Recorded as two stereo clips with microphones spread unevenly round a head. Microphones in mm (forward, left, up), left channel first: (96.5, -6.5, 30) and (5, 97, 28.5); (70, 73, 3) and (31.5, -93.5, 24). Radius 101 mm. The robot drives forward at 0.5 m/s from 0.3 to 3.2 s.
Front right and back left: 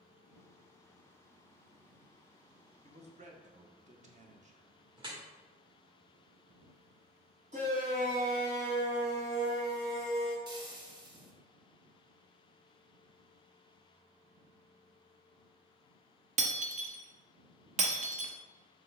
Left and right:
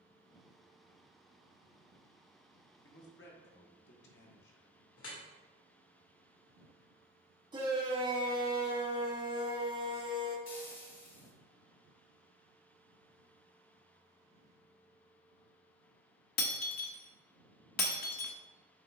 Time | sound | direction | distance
2.9 | a man speaking | 90° left | 1.4 m
5.0 | dripping | 80° left | 1.6 m
7.5 | a shout | 175° right | 1.4 m
10.5 | frying | 95° left | 1.2 m
16.4 | breaking glass | 115° left | 0.7 m